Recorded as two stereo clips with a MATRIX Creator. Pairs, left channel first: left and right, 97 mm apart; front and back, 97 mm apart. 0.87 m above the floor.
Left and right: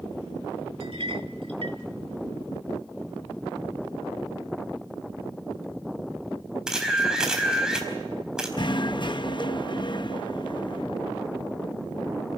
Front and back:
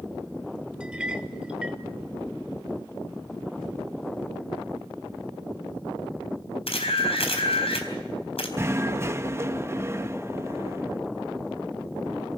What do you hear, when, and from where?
0.8 s a clink: 105° right, 1.4 m
6.7 s a camera shutter: 5° right, 4 m
8.6 s knocking: 120° left, 0.5 m